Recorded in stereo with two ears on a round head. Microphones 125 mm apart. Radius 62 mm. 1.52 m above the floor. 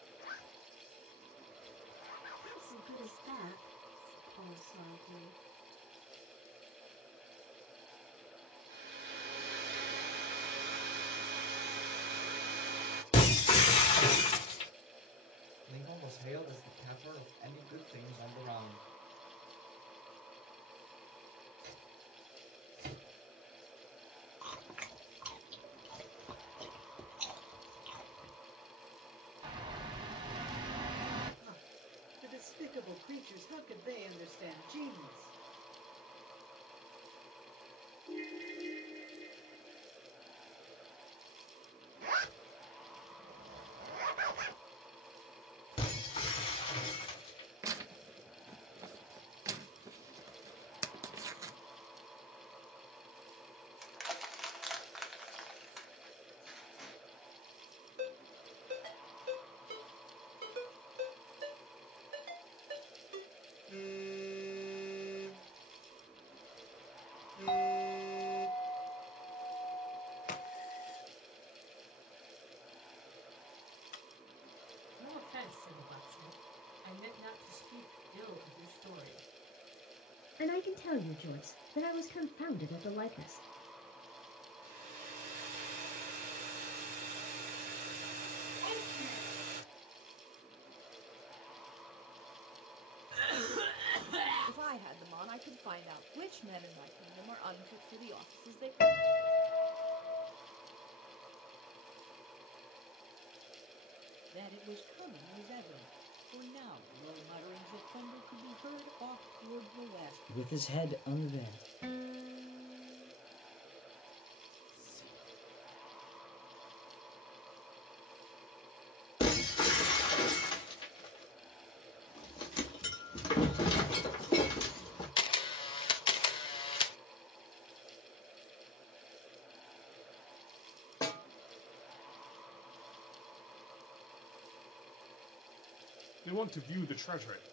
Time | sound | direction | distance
0.2 | a zipper | 75° left (ahead or behind) | 1.1 m
2.4 | a woman speaking | 60° right (ahead or behind) | 3 m
8.7 | a hair dryer | 85° right | 2.0 m
13.1 | breaking glass | 40° left (ahead or behind) | 1.6 m
15.7 | a man speaking | 65° right (ahead or behind) | 2.5 m
21.6 | a microwave | 70° right (ahead or behind) | 2.5 m
24.4 | chewing | 10° right (ahead or behind) | 1.2 m
29.4 | a bird | 35° right (ahead or behind) | 1.9 m
31.4 | a man speaking | 75° right (ahead or behind) | 2.5 m
38.1 | a ringtone | 45° right (ahead or behind) | 2 m
42.0 | a zipper | 65° right (ahead or behind) | 1.1 m
45.8 | breaking glass | 40° left (ahead or behind) | 2 m
47.6 | tearing paper | 25° right (ahead or behind) | 0.5 m
53.8 | crushing | centre (ahead or behind) | 1.1 m
58.0 | a ringtone | 80° right | 2.5 m
63.7 | a phone buzzing | 10° left (ahead or behind) | 1.3 m
67.5 | a clink | 30° left (ahead or behind) | 1.3 m
70.3 | a crack | 55° left (ahead or behind) | 0.7 m
75.0 | a woman speaking | 85° right | 2.5 m
80.4 | a woman speaking | 75° left (ahead or behind) | 0.6 m
84.6 | a hair dryer | 55° right (ahead or behind) | 2 m
88.6 | a child speaking | 65° right (ahead or behind) | 3 m
93.1 | a cough | 40° right (ahead or behind) | 1.2 m
94.5 | a woman speaking | 40° right (ahead or behind) | 0.6 m
98.8 | a piano | 65° left (ahead or behind) | 0.5 m
104.3 | a man speaking | 45° right (ahead or behind) | 0.9 m
110.3 | a man speaking | 40° left (ahead or behind) | 0.5 m
111.8 | a guitar | 15° right (ahead or behind) | 0.9 m
114.7 | whispering | 30° left (ahead or behind) | 1.7 m
119.2 | breaking glass | 35° left (ahead or behind) | 1.5 m
125.2 | a camera shutter | 35° left (ahead or behind) | 0.5 m
131.0 | a snare drum | 25° left (ahead or behind) | 1.4 m
136.2 | a man speaking | 30° left (ahead or behind) | 0.7 m